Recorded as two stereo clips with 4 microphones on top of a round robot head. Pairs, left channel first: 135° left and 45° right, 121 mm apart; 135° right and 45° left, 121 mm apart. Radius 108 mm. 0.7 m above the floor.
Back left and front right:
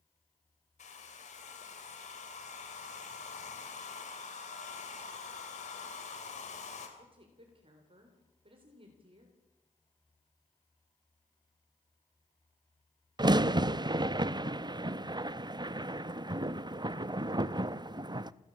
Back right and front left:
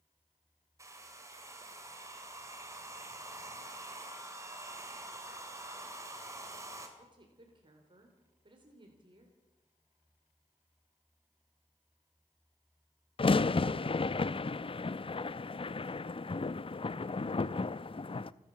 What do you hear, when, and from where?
0.8 s a hair dryer: 110° left, 3 m
7.0 s a woman speaking: 5° right, 3.5 m
13.2 s a crack: 100° right, 0.6 m